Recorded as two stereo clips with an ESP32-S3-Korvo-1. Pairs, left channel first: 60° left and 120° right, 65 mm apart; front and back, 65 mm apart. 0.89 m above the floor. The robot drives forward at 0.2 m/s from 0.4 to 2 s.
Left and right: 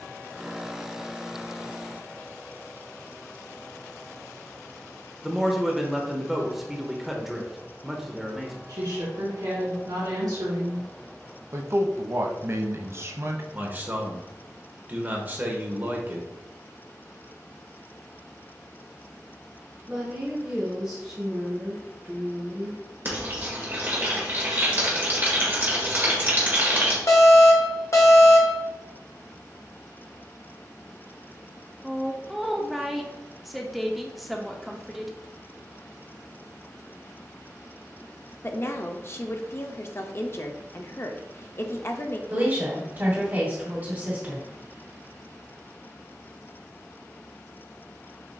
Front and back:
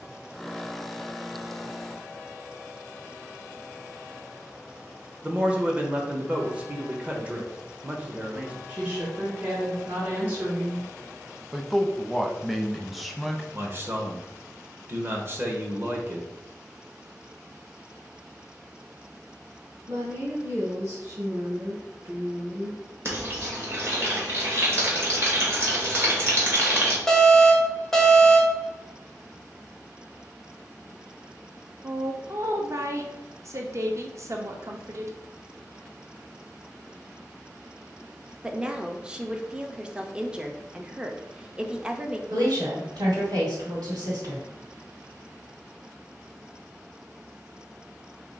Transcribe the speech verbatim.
The Moors who had been left in the boat were speedily cut adrift, much to their amazement. She shook her head, not answering. I thought the white men in smoke. My son, do not say you like it. My native hills, she murmured dreamily. Oh, all right, said Davy, somewhat comforted. But now she would feel herself injured and hurt if he ever made... Felicia turned her face towards her sister.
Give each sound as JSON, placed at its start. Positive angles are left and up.
{"t": 5.2, "sound": "a man speaking", "azimuth_deg": 165, "distance_m": 0.7}
{"t": 8.7, "sound": "a woman speaking", "azimuth_deg": -125, "distance_m": 2.0}
{"t": 11.5, "sound": "a man speaking", "azimuth_deg": -90, "distance_m": 0.5}
{"t": 13.5, "sound": "a man speaking", "azimuth_deg": -160, "distance_m": 0.8}
{"t": 19.9, "sound": "a woman speaking", "azimuth_deg": 180, "distance_m": 1.0}
{"t": 23.1, "sound": "frying", "azimuth_deg": -160, "distance_m": 1.3}
{"t": 27.1, "sound": "an alarm", "azimuth_deg": 85, "distance_m": 0.9}
{"t": 31.8, "sound": "a woman speaking", "azimuth_deg": 150, "distance_m": 0.6}
{"t": 38.4, "sound": "a woman speaking", "azimuth_deg": 105, "distance_m": 0.5}
{"t": 42.3, "sound": "a woman speaking", "azimuth_deg": 180, "distance_m": 1.8}